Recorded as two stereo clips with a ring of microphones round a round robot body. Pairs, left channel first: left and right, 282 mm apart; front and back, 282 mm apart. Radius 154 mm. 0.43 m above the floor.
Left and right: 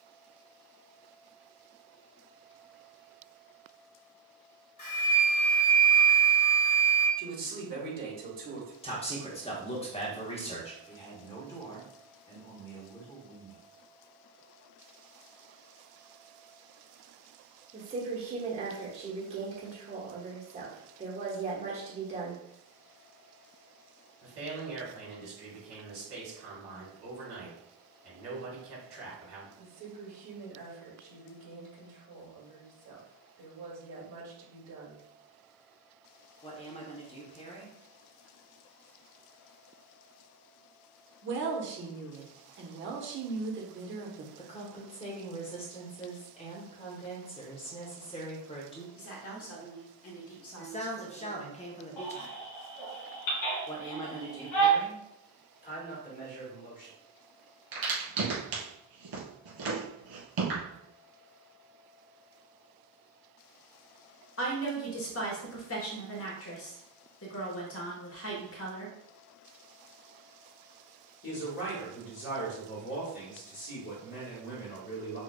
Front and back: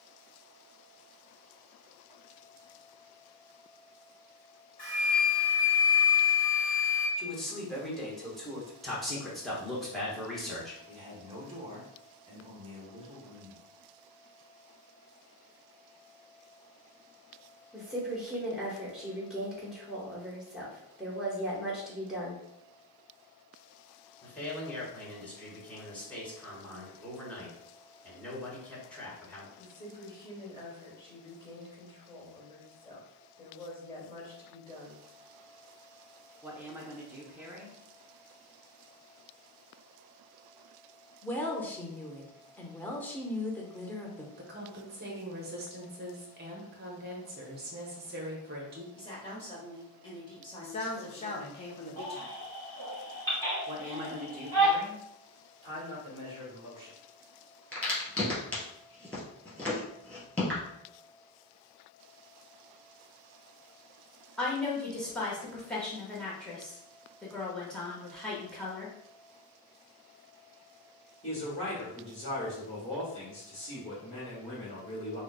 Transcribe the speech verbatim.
She would sleep every day till two or three. Top secret stuff looks bad for research. It had no door and only a little room. With superhuman effort, she regained control over herself. There was yet much to be done. The failing airplane industry became the space combine overnight, and nobody kept track of how. With superhuman effort, she regained control over herself. There was yet much to be done. What am I going to do, Perry? Well, she knew it, and well she knew the glitter of the, the compensating resistances and condensers necessary for a dupe. He sat down suddenly, and a deep silence. Sounds of shouting came from the kitchen. What am I going to do, Perry? I'm not the measure of emotion. I know you despise the profession of an actress, the girl went on with heightened color. He is a writer who desires above all things to see what men and women are really like.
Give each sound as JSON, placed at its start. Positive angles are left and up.
{"t": 4.8, "sound": "a flute", "azimuth_deg": 85, "distance_m": 2.0}
{"t": 7.2, "sound": "a man speaking", "azimuth_deg": -85, "distance_m": 1.3}
{"t": 8.8, "sound": "a man speaking", "azimuth_deg": 85, "distance_m": 1.0}
{"t": 10.9, "sound": "a man speaking", "azimuth_deg": 145, "distance_m": 1.0}
{"t": 17.7, "sound": "a woman speaking", "azimuth_deg": -95, "distance_m": 1.1}
{"t": 24.2, "sound": "a man speaking", "azimuth_deg": -85, "distance_m": 2.0}
{"t": 29.6, "sound": "a woman speaking", "azimuth_deg": -70, "distance_m": 2.0}
{"t": 36.4, "sound": "a woman speaking", "azimuth_deg": 110, "distance_m": 0.7}
{"t": 41.2, "sound": "a woman speaking", "azimuth_deg": -80, "distance_m": 1.0}
{"t": 44.4, "sound": "a woman speaking", "azimuth_deg": 150, "distance_m": 1.0}
{"t": 49.0, "sound": "a woman speaking", "azimuth_deg": 70, "distance_m": 1.2}
{"t": 50.6, "sound": "a man speaking", "azimuth_deg": 50, "distance_m": 0.8}
{"t": 52.0, "sound": "a baby crying", "azimuth_deg": 80, "distance_m": 2.0}
{"t": 53.7, "sound": "a woman speaking", "azimuth_deg": 155, "distance_m": 1.0}
{"t": 55.6, "sound": "a man speaking", "azimuth_deg": 125, "distance_m": 1.6}
{"t": 57.7, "sound": "a crack", "azimuth_deg": -85, "distance_m": 2.0}
{"t": 64.4, "sound": "a woman speaking", "azimuth_deg": 85, "distance_m": 1.1}
{"t": 71.2, "sound": "a man speaking", "azimuth_deg": 65, "distance_m": 1.4}